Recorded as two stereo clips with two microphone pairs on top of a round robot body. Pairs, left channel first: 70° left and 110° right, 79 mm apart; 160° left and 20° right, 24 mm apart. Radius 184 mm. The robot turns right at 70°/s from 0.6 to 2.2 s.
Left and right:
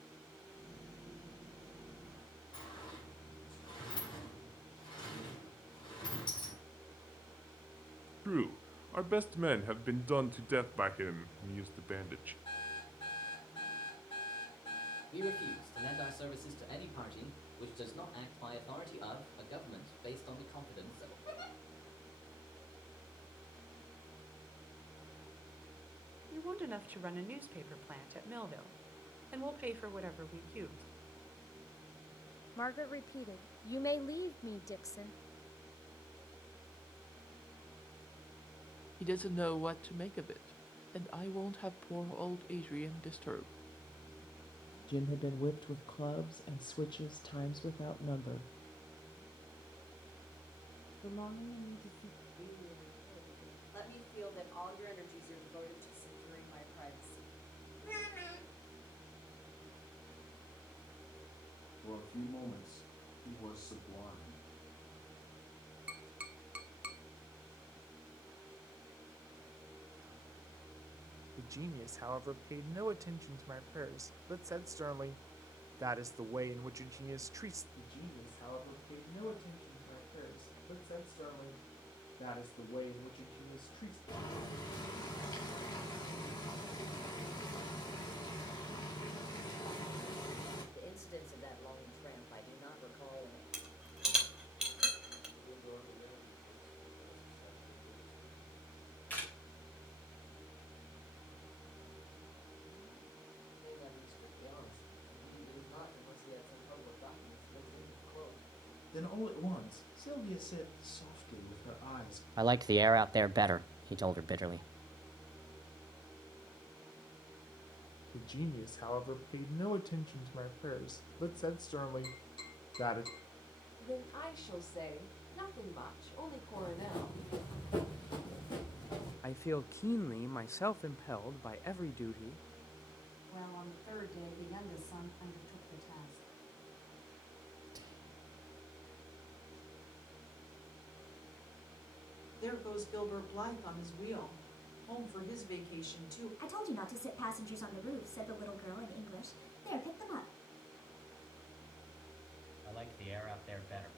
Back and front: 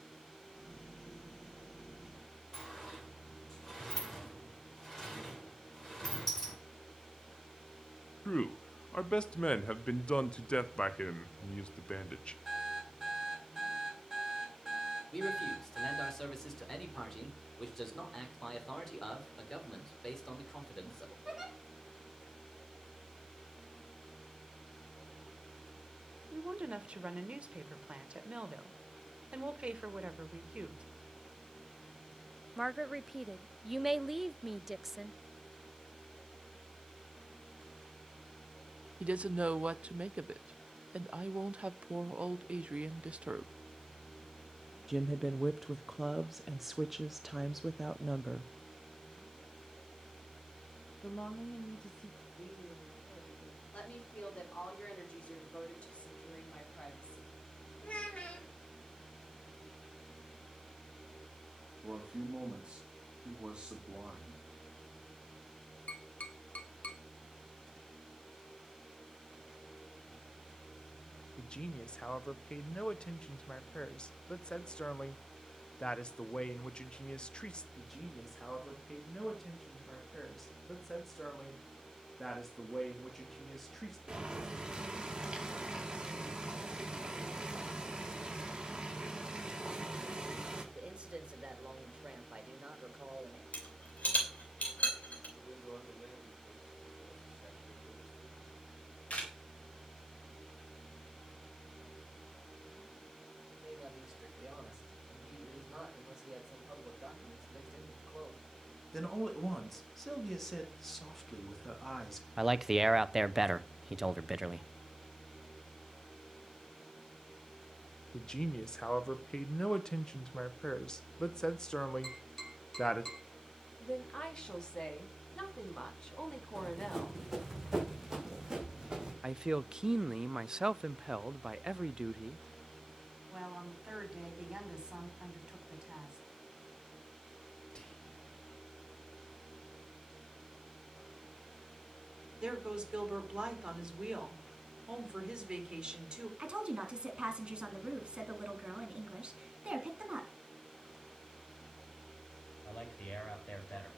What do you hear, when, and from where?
2.5 s a sliding door: 90° left, 7 m
8.2 s a man speaking: 165° right, 0.9 m
12.4 s an alarm clock: 65° left, 7.5 m
15.1 s a man speaking: 90° left, 3.5 m
21.2 s a giggle: 60° left, 6 m
26.3 s a woman speaking: 45° right, 1.5 m
32.6 s a woman speaking: 45° left, 0.6 m
39.0 s a woman speaking: 10° right, 0.7 m
44.9 s a woman speaking: 60° left, 0.9 m
51.0 s a woman speaking: 110° left, 1.0 m
52.3 s a woman speaking: 135° left, 3.5 m
53.7 s a woman speaking: 130° left, 4 m
57.8 s a child speaking: 130° left, 2.5 m
61.8 s a man speaking: 30° left, 2.5 m
65.9 s tapping: 175° left, 2.0 m
71.4 s a man speaking: 150° right, 0.9 m
77.8 s a man speaking: 80° left, 2.0 m
84.1 s boiling: 40° left, 4 m
90.7 s a man speaking: 20° left, 2.5 m
93.5 s a rattle: 165° left, 3.5 m
95.4 s a man speaking: 60° left, 6.5 m
99.1 s a camera shutter: 140° left, 4 m
103.5 s a man speaking: 55° left, 6 m
108.9 s a man speaking: 85° left, 2 m
112.4 s a man speaking: 90° right, 0.7 m
118.1 s a man speaking: 100° left, 0.9 m
122.0 s tapping: 95° left, 6.5 m
123.8 s a woman speaking: 105° left, 3 m
126.5 s running footsteps: 75° left, 6.5 m; by 129.1 s 40° left, 4.5 m
129.2 s a man speaking: 15° left, 0.5 m
133.3 s a woman speaking: 35° left, 5.5 m
137.8 s whispering: 145° right, 1.5 m
142.4 s a woman speaking: 35° left, 4 m
146.4 s a woman speaking: 25° left, 3.5 m
152.6 s a man speaking: 160° left, 4 m